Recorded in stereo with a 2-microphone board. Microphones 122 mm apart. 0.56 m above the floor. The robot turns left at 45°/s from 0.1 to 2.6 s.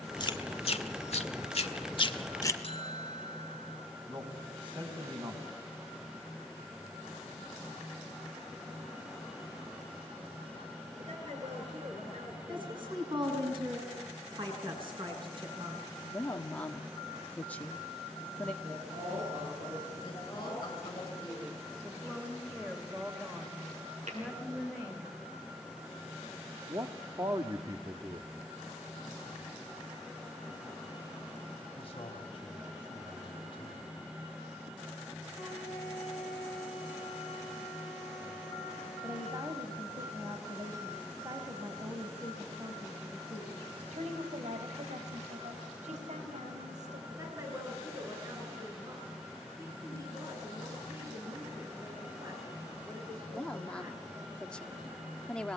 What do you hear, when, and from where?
0.2 s chewing: 40° left (ahead or behind), 1.5 m; by 2.5 s 25° left (ahead or behind), 1.5 m
2.6 s a buzzer: 50° left (ahead or behind), 3.5 m
4.1 s a man speaking: 40° right (ahead or behind), 5 m
11.0 s a woman speaking: 55° right (ahead or behind), 7.5 m
12.5 s a woman speaking: 40° right (ahead or behind), 6.5 m
16.0 s a woman speaking: 15° left (ahead or behind), 1.1 m
18.6 s a woman speaking: 70° right (ahead or behind), 10 m
20.0 s a woman speaking: 35° left (ahead or behind), 8.5 m
21.8 s a woman speaking: 10° right (ahead or behind), 2.5 m
24.1 s tapping: 75° right (ahead or behind), 7.5 m
26.7 s a man speaking: 35° right (ahead or behind), 0.9 m
31.8 s a man speaking: 50° left (ahead or behind), 3 m
35.3 s a flute: 5° right (ahead or behind), 6.5 m
39.0 s a woman speaking: 30° right (ahead or behind), 3 m
43.9 s a woman speaking: 75° right (ahead or behind), 3.5 m
47.1 s a woman speaking: 30° right (ahead or behind), 7.5 m
53.3 s a woman speaking: 10° left (ahead or behind), 1.0 m